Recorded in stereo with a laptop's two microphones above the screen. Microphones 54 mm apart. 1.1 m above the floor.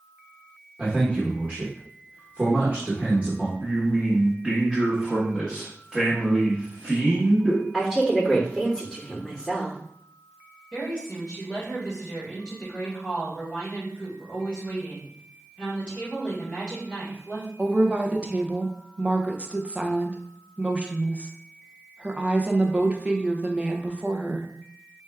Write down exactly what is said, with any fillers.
I thank your lordship, for much depends upon... You mean danger from this family fiend? I've taken a great fancy to him myself. Very soon she led her visitor into the great hall where wine and fruit were always waiting, and on the table lay the magic knife left... Over by the table, Margaret stood silent, motionless, her eyes on the bowed figure of the man before her.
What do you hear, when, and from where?
0.8 s a man speaking: 25° right (ahead or behind), 1.1 m
3.6 s a man speaking: 10° right (ahead or behind), 1.0 m
7.7 s a woman speaking: 5° left (ahead or behind), 2.5 m
10.7 s a woman speaking: 15° left (ahead or behind), 2.5 m
17.6 s a woman speaking: 25° right (ahead or behind), 0.5 m